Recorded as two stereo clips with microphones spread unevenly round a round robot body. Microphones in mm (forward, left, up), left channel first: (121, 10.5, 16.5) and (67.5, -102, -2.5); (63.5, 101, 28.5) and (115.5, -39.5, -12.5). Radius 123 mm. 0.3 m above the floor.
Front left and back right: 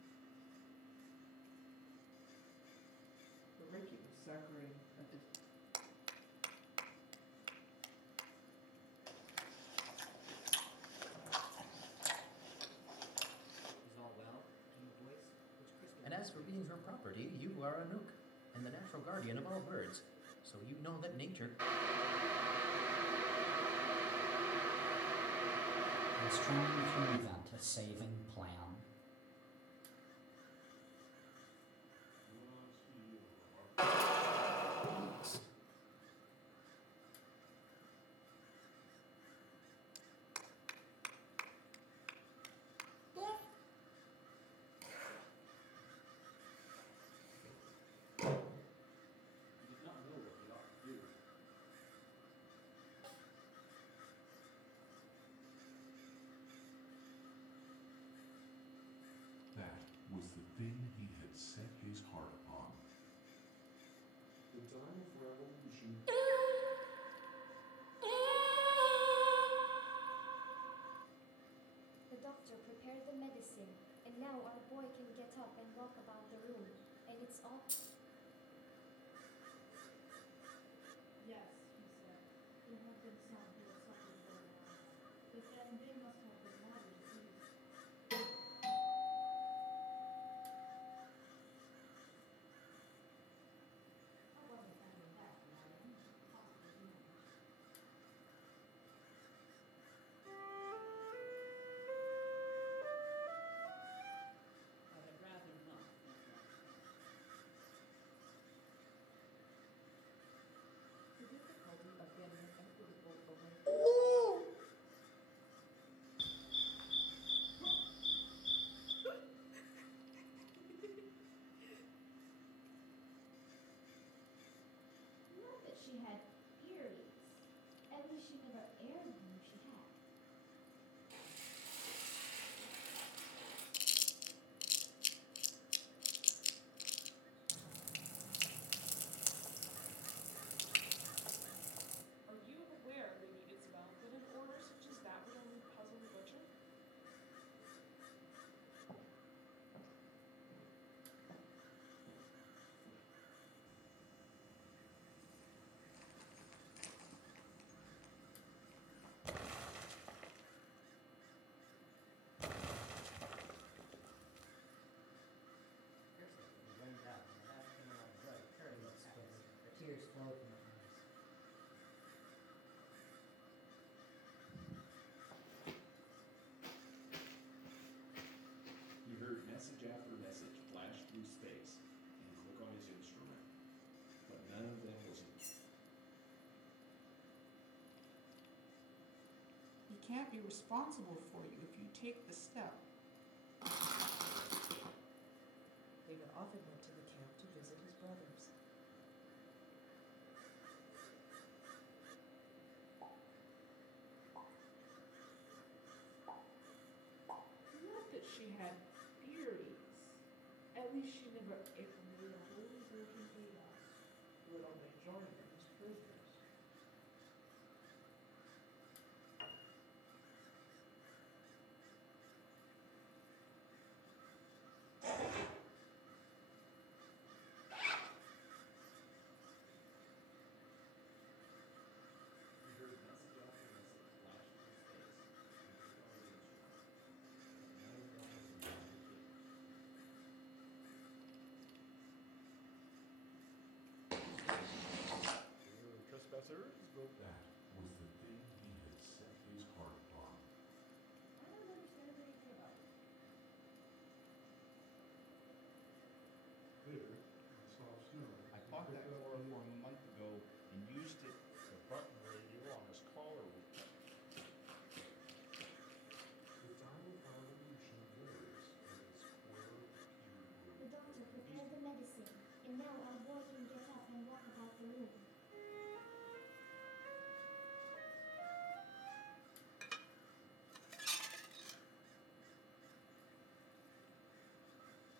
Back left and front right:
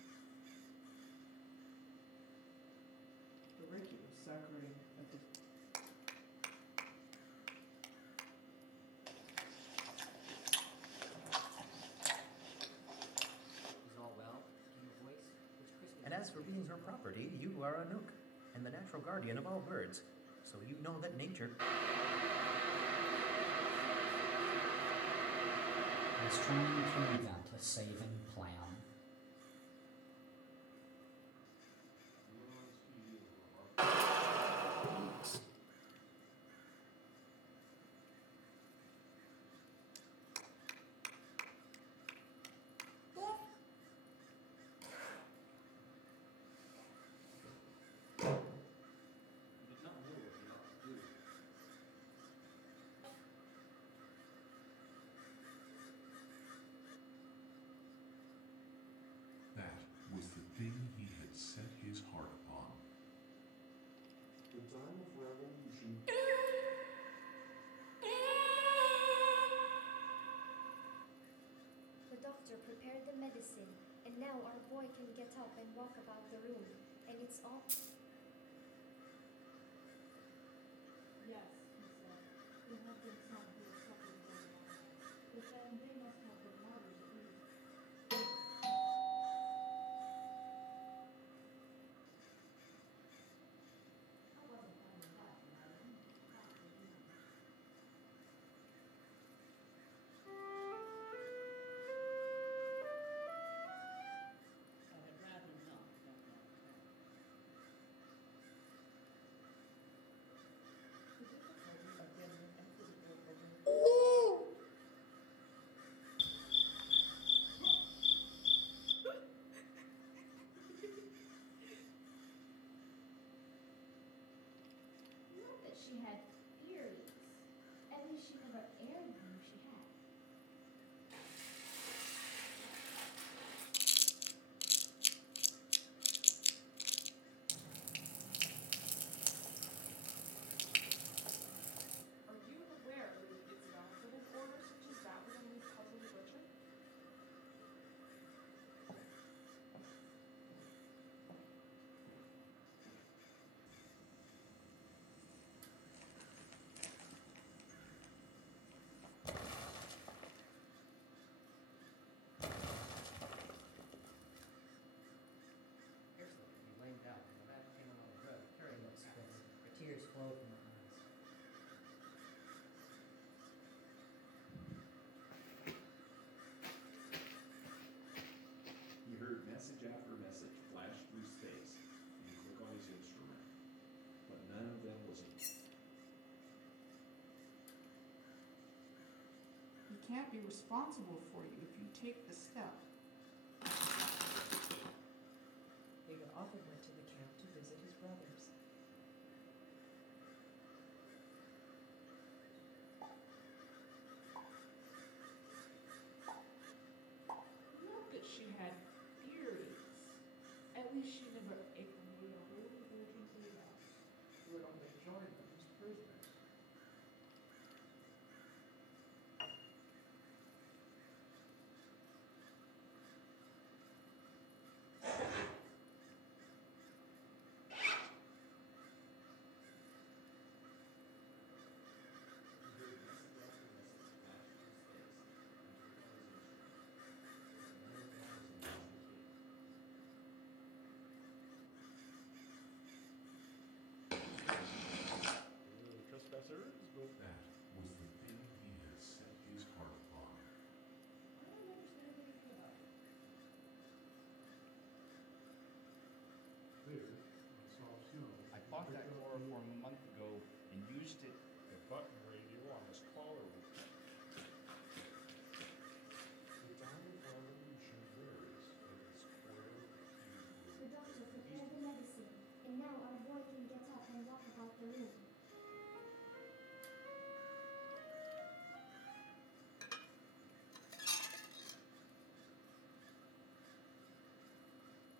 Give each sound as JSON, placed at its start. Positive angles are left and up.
{"t": 3.6, "sound": "a woman speaking", "azimuth_deg": 50, "distance_m": 4.0}
{"t": 5.3, "sound": "a clap", "azimuth_deg": -105, "distance_m": 0.9}
{"t": 9.1, "sound": "chewing", "azimuth_deg": 5, "distance_m": 2.0}
{"t": 13.8, "sound": "a man speaking", "azimuth_deg": 45, "distance_m": 2.5}
{"t": 16.0, "sound": "a man speaking", "azimuth_deg": 25, "distance_m": 1.5}
{"t": 21.6, "sound": "boiling", "azimuth_deg": -80, "distance_m": 1.5}
{"t": 26.2, "sound": "a man speaking", "azimuth_deg": -175, "distance_m": 1.8}
{"t": 32.2, "sound": "a man speaking", "azimuth_deg": 175, "distance_m": 5.5}
{"t": 33.8, "sound": "a drill", "azimuth_deg": 0, "distance_m": 1.9}
{"t": 40.0, "sound": "a clap", "azimuth_deg": -35, "distance_m": 2.0}
{"t": 43.1, "sound": "a child speaking", "azimuth_deg": -65, "distance_m": 0.6}
{"t": 44.8, "sound": "a zipper", "azimuth_deg": -130, "distance_m": 6.5}
{"t": 49.6, "sound": "a man speaking", "azimuth_deg": 130, "distance_m": 4.5}
{"t": 53.0, "sound": "a snare drum", "azimuth_deg": -125, "distance_m": 1.3}
{"t": 59.5, "sound": "a man speaking", "azimuth_deg": 115, "distance_m": 2.0}
{"t": 64.5, "sound": "a man speaking", "azimuth_deg": -150, "distance_m": 6.0}
{"t": 66.1, "sound": "singing", "azimuth_deg": -65, "distance_m": 0.7}
{"t": 72.1, "sound": "a woman speaking", "azimuth_deg": 105, "distance_m": 1.4}
{"t": 77.7, "sound": "a dropped coin", "azimuth_deg": 5, "distance_m": 0.9}
{"t": 81.2, "sound": "a woman speaking", "azimuth_deg": 180, "distance_m": 4.5}
{"t": 88.1, "sound": "a doorbell", "azimuth_deg": 60, "distance_m": 4.0}
{"t": 94.3, "sound": "a woman speaking", "azimuth_deg": -110, "distance_m": 3.0}
{"t": 100.2, "sound": "a flute", "azimuth_deg": -145, "distance_m": 0.6}
{"t": 104.9, "sound": "a woman speaking", "azimuth_deg": 85, "distance_m": 4.0}
{"t": 111.1, "sound": "a woman speaking", "azimuth_deg": 90, "distance_m": 4.5}
{"t": 113.7, "sound": "a bird", "azimuth_deg": 135, "distance_m": 0.5}
{"t": 116.2, "sound": "a dog barking", "azimuth_deg": 135, "distance_m": 1.2}
{"t": 119.0, "sound": "a giggle", "azimuth_deg": 0, "distance_m": 2.5}
{"t": 125.3, "sound": "a woman speaking", "azimuth_deg": 95, "distance_m": 1.9}
{"t": 131.1, "sound": "dishes clattering", "azimuth_deg": -135, "distance_m": 6.5}
{"t": 133.7, "sound": "chewing", "azimuth_deg": 60, "distance_m": 0.5}
{"t": 137.5, "sound": "dripping", "azimuth_deg": -15, "distance_m": 1.9}
{"t": 142.3, "sound": "a woman speaking", "azimuth_deg": -135, "distance_m": 1.9}
{"t": 148.9, "sound": "footsteps", "azimuth_deg": 70, "distance_m": 3.5}
{"t": 153.7, "sound": "crumpling", "azimuth_deg": 70, "distance_m": 2.0}
{"t": 159.2, "sound": "an explosion", "azimuth_deg": 180, "distance_m": 0.6}
{"t": 166.2, "sound": "a man speaking", "azimuth_deg": 140, "distance_m": 1.7}
{"t": 168.7, "sound": "a man speaking", "azimuth_deg": 100, "distance_m": 1.7}
{"t": 174.5, "sound": "footsteps", "azimuth_deg": 170, "distance_m": 1.1}
{"t": 179.1, "sound": "a man speaking", "azimuth_deg": -170, "distance_m": 3.5}
{"t": 185.4, "sound": "cutlery clinking", "azimuth_deg": 110, "distance_m": 1.1}
{"t": 189.9, "sound": "a woman speaking", "azimuth_deg": -125, "distance_m": 1.5}
{"t": 193.6, "sound": "crushing", "azimuth_deg": 175, "distance_m": 0.8}
{"t": 196.1, "sound": "a woman speaking", "azimuth_deg": -145, "distance_m": 1.3}
{"t": 203.0, "sound": "a pop", "azimuth_deg": 160, "distance_m": 1.0}
{"t": 207.7, "sound": "a woman speaking", "azimuth_deg": 80, "distance_m": 3.0}
{"t": 211.9, "sound": "a woman speaking", "azimuth_deg": 170, "distance_m": 4.0}
{"t": 214.4, "sound": "a woman speaking", "azimuth_deg": 175, "distance_m": 7.0}
{"t": 219.4, "sound": "a piano", "azimuth_deg": 70, "distance_m": 1.0}
{"t": 225.0, "sound": "tearing paper", "azimuth_deg": -145, "distance_m": 7.0}
{"t": 227.7, "sound": "a zipper", "azimuth_deg": 80, "distance_m": 5.5}
{"t": 232.6, "sound": "a man speaking", "azimuth_deg": 165, "distance_m": 6.0}
{"t": 238.2, "sound": "a microwave", "azimuth_deg": -135, "distance_m": 5.5}
{"t": 244.1, "sound": "chewing", "azimuth_deg": 170, "distance_m": 1.0}
{"t": 245.7, "sound": "a man speaking", "azimuth_deg": -95, "distance_m": 1.0}
{"t": 247.2, "sound": "a man speaking", "azimuth_deg": 135, "distance_m": 4.5}
{"t": 251.4, "sound": "a woman speaking", "azimuth_deg": 65, "distance_m": 3.0}
{"t": 256.8, "sound": "a man speaking", "azimuth_deg": -120, "distance_m": 3.5}
{"t": 258.5, "sound": "a man speaking", "azimuth_deg": 50, "distance_m": 1.5}
{"t": 261.7, "sound": "a man speaking", "azimuth_deg": 160, "distance_m": 1.3}
{"t": 263.7, "sound": "crumpling", "azimuth_deg": -150, "distance_m": 3.0}
{"t": 266.6, "sound": "a man speaking", "azimuth_deg": 80, "distance_m": 5.5}
{"t": 270.8, "sound": "a woman speaking", "azimuth_deg": -175, "distance_m": 3.5}
{"t": 275.5, "sound": "a flute", "azimuth_deg": -125, "distance_m": 0.9}
{"t": 279.8, "sound": "dishes clattering", "azimuth_deg": 175, "distance_m": 0.6}